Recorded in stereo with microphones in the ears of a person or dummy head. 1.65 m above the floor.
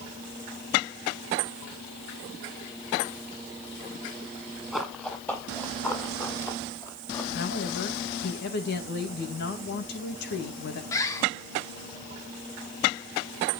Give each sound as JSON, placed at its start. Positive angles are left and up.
{"t": 4.7, "sound": "running footsteps", "side_deg": 5, "distance_m": 3.5}
{"t": 7.3, "sound": "a woman speaking", "side_deg": 60, "distance_m": 2.5}
{"t": 10.9, "sound": "a bird", "side_deg": 15, "distance_m": 1.1}